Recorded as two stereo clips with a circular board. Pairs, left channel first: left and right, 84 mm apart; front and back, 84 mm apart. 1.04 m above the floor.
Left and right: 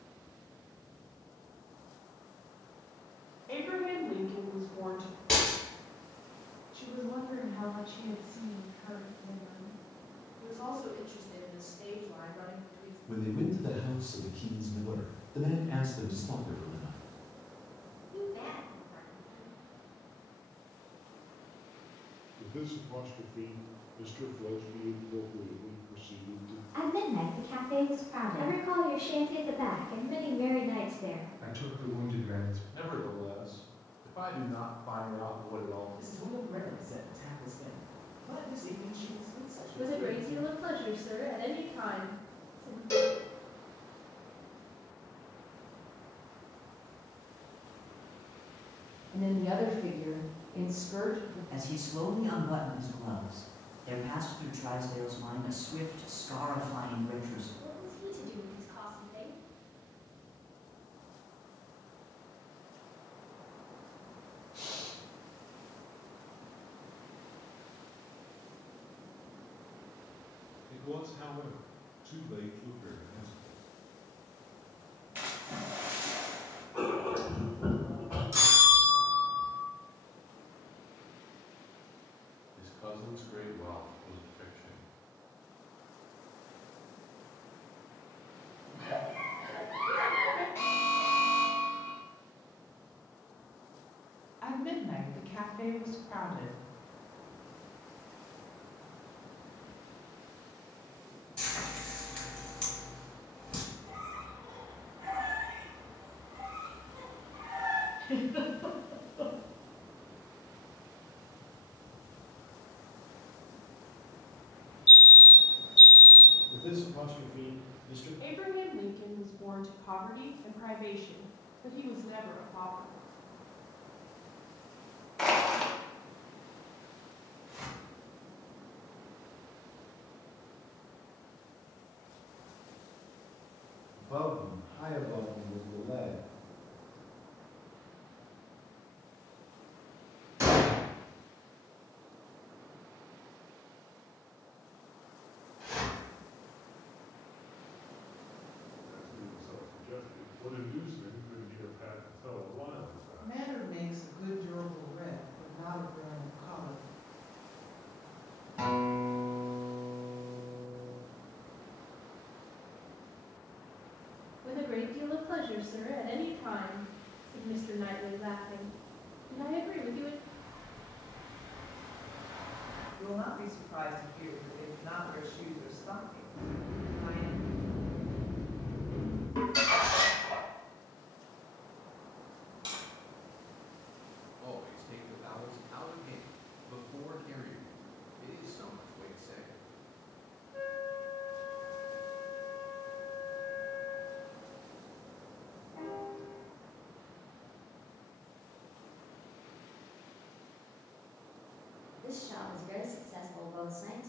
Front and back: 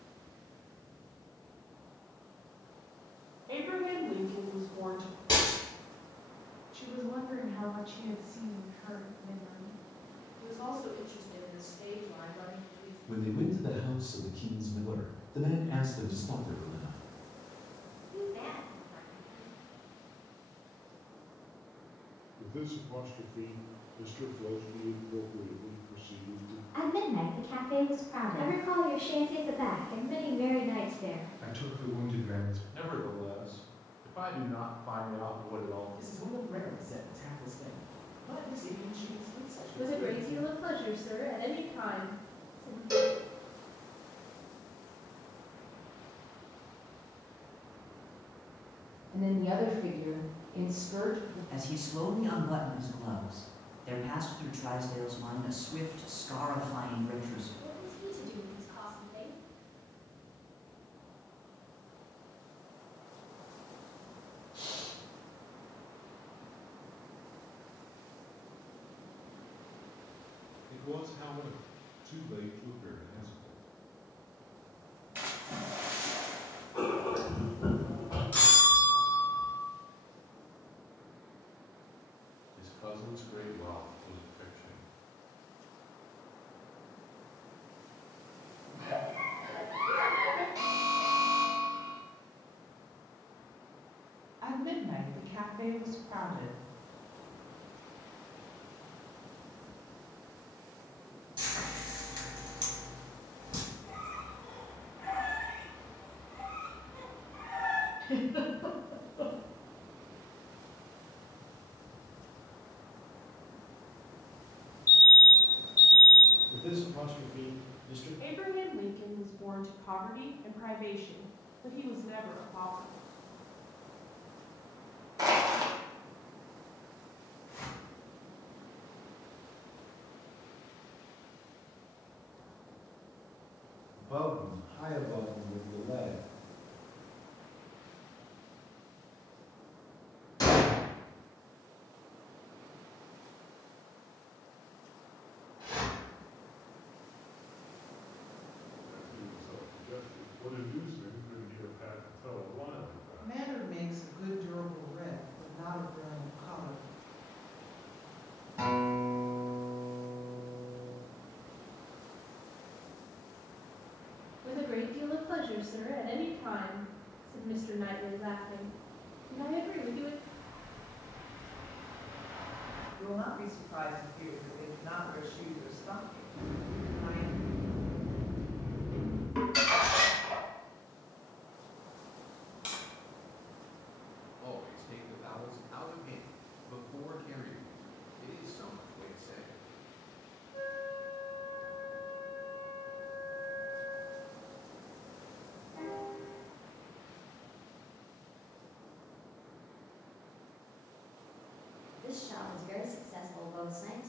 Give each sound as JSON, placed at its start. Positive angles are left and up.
{"t": 3.5, "sound": "a woman speaking", "azimuth_deg": 150, "distance_m": 1.1}
{"t": 5.3, "sound": "breaking glass", "azimuth_deg": 10, "distance_m": 1.4}
{"t": 6.7, "sound": "a woman speaking", "azimuth_deg": 90, "distance_m": 0.9}
{"t": 10.4, "sound": "a woman speaking", "azimuth_deg": 15, "distance_m": 1.0}
{"t": 13.1, "sound": "a man speaking", "azimuth_deg": 20, "distance_m": 1.0}
{"t": 18.1, "sound": "a woman speaking", "azimuth_deg": 70, "distance_m": 0.9}
{"t": 22.4, "sound": "a man speaking", "azimuth_deg": 180, "distance_m": 0.9}
{"t": 26.7, "sound": "a woman speaking", "azimuth_deg": -45, "distance_m": 1.1}
{"t": 28.4, "sound": "a woman speaking", "azimuth_deg": 65, "distance_m": 0.6}
{"t": 31.4, "sound": "a man speaking", "azimuth_deg": -100, "distance_m": 1.0}
{"t": 32.7, "sound": "a man speaking", "azimuth_deg": 70, "distance_m": 0.7}
{"t": 36.0, "sound": "a man speaking", "azimuth_deg": -90, "distance_m": 0.7}
{"t": 39.8, "sound": "a woman speaking", "azimuth_deg": -50, "distance_m": 0.8}
{"t": 42.9, "sound": "a cowbell", "azimuth_deg": 140, "distance_m": 1.1}
{"t": 49.1, "sound": "a woman speaking", "azimuth_deg": 170, "distance_m": 0.6}
{"t": 51.5, "sound": "a man speaking", "azimuth_deg": -95, "distance_m": 1.0}
{"t": 57.6, "sound": "a woman speaking", "azimuth_deg": -145, "distance_m": 0.7}
{"t": 64.5, "sound": "breathing", "azimuth_deg": 0, "distance_m": 1.2}
{"t": 70.7, "sound": "a man speaking", "azimuth_deg": -175, "distance_m": 0.9}
{"t": 75.2, "sound": "a splash", "azimuth_deg": -135, "distance_m": 0.5}
{"t": 76.7, "sound": "writing", "azimuth_deg": 25, "distance_m": 1.2}
{"t": 78.3, "sound": "a bell", "azimuth_deg": -60, "distance_m": 0.7}
{"t": 82.6, "sound": "a man speaking", "azimuth_deg": 20, "distance_m": 0.7}
{"t": 88.7, "sound": "a giggle", "azimuth_deg": 155, "distance_m": 1.2}
{"t": 90.5, "sound": "an alarm", "azimuth_deg": 145, "distance_m": 0.6}
{"t": 94.4, "sound": "a woman speaking", "azimuth_deg": 160, "distance_m": 0.7}
{"t": 101.4, "sound": "frying", "azimuth_deg": 165, "distance_m": 1.2}
{"t": 103.8, "sound": "a squeak", "azimuth_deg": -70, "distance_m": 0.7}
{"t": 108.0, "sound": "a giggle", "azimuth_deg": 20, "distance_m": 0.8}
{"t": 114.9, "sound": "a fire alarm", "azimuth_deg": -150, "distance_m": 1.4}
{"t": 116.5, "sound": "a man speaking", "azimuth_deg": 100, "distance_m": 0.9}
{"t": 118.2, "sound": "a woman speaking", "azimuth_deg": 55, "distance_m": 0.6}
{"t": 125.2, "sound": "crushing", "azimuth_deg": 170, "distance_m": 0.5}
{"t": 127.5, "sound": "a whoosh", "azimuth_deg": -5, "distance_m": 0.7}
{"t": 134.0, "sound": "a man speaking", "azimuth_deg": 80, "distance_m": 1.4}
{"t": 140.4, "sound": "a gunshot", "azimuth_deg": -35, "distance_m": 0.7}
{"t": 145.6, "sound": "a whoosh", "azimuth_deg": 170, "distance_m": 1.1}
{"t": 148.8, "sound": "a man speaking", "azimuth_deg": -45, "distance_m": 0.8}
{"t": 153.2, "sound": "a woman speaking", "azimuth_deg": 90, "distance_m": 0.9}
{"t": 158.6, "sound": "a guitar", "azimuth_deg": -145, "distance_m": 1.0}
{"t": 164.4, "sound": "a woman speaking", "azimuth_deg": -140, "distance_m": 0.7}
{"t": 170.2, "sound": "a bird", "azimuth_deg": -120, "distance_m": 0.7}
{"t": 173.0, "sound": "a woman speaking", "azimuth_deg": 45, "distance_m": 0.9}
{"t": 176.4, "sound": "a sliding door", "azimuth_deg": 135, "distance_m": 0.8}
{"t": 179.3, "sound": "crumpling", "azimuth_deg": 90, "distance_m": 1.6}
{"t": 182.7, "sound": "tapping", "azimuth_deg": -105, "distance_m": 0.6}
{"t": 184.4, "sound": "a man speaking", "azimuth_deg": -50, "distance_m": 0.6}
{"t": 190.5, "sound": "a flute", "azimuth_deg": -20, "distance_m": 0.5}
{"t": 195.8, "sound": "a piano", "azimuth_deg": 100, "distance_m": 1.3}
{"t": 202.0, "sound": "a woman speaking", "azimuth_deg": -115, "distance_m": 0.7}